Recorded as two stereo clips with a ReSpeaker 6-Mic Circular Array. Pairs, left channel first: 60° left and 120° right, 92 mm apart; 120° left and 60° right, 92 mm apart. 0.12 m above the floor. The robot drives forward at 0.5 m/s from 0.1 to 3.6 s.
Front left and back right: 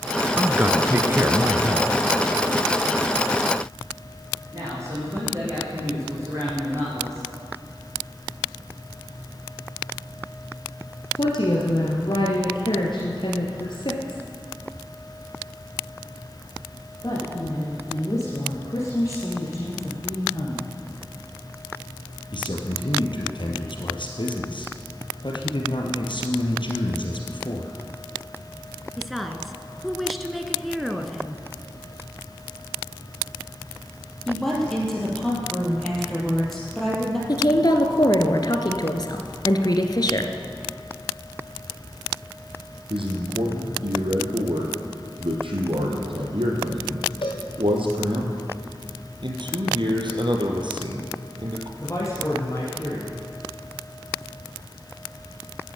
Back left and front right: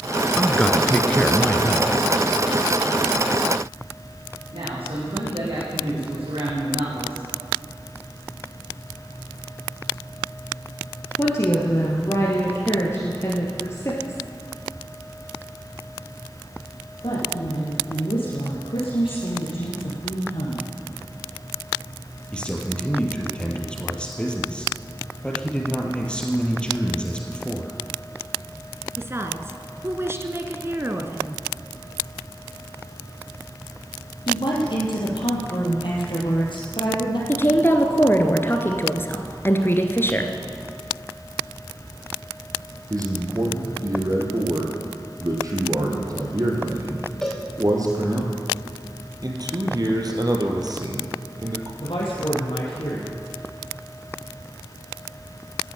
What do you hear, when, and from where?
0.4 s a man speaking: 165° right, 1.2 m; by 2.0 s 175° right, 1.7 m
4.5 s a man speaking: 65° right, 6 m
11.2 s a woman speaking: 65° left, 2.5 m
17.0 s a woman speaking: 110° left, 4 m
22.3 s a man speaking: 40° left, 2.5 m
29.0 s a woman speaking: 35° right, 1.3 m
34.3 s a woman speaking: 145° left, 3.5 m
37.3 s a woman speaking: 65° left, 1.5 m
42.9 s a man speaking: 110° right, 3.5 m
47.2 s a cowbell: 35° left, 3.5 m
49.2 s a man speaking: 100° right, 2.5 m
51.8 s a man speaking: 115° left, 4 m